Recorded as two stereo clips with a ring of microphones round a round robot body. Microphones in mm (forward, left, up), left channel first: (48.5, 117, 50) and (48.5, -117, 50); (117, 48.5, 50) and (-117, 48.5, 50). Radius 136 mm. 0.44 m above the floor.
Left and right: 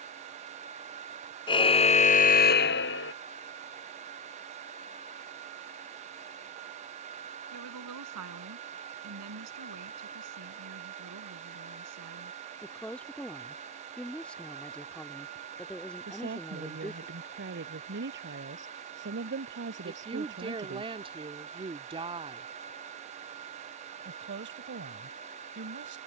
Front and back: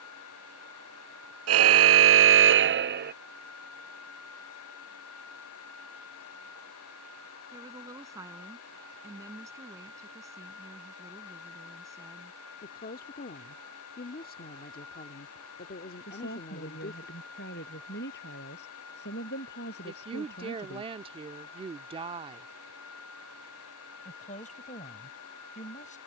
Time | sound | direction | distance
1.5 | a car horn | 165° left | ?
7.5 | a woman speaking | 100° right | ?
12.6 | a woman speaking | 5° left | ?
16.1 | a woman speaking | 50° right | ?
19.8 | a woman speaking | 135° right | ?
24.1 | a woman speaking | 60° right | ?